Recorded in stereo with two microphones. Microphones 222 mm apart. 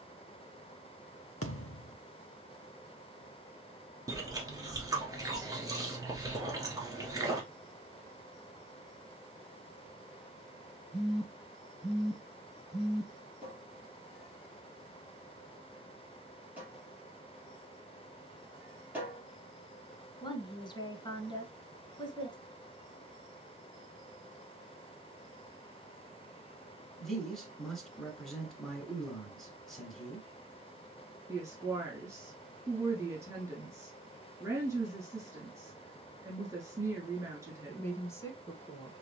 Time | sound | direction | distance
1.4 | a thud | 75° left (ahead or behind) | 0.7 m
4.1 | chewing | 15° right (ahead or behind) | 1.6 m
10.9 | a phone buzzing | centre (ahead or behind) | 0.7 m
13.4 | a cupboard door | 5° right (ahead or behind) | 3 m
20.2 | a woman speaking | 20° left (ahead or behind) | 1.1 m
27.0 | a man speaking | centre (ahead or behind) | 1.9 m
31.3 | a woman speaking | 15° right (ahead or behind) | 1.5 m
37.7 | a woman speaking | 10° left (ahead or behind) | 1.2 m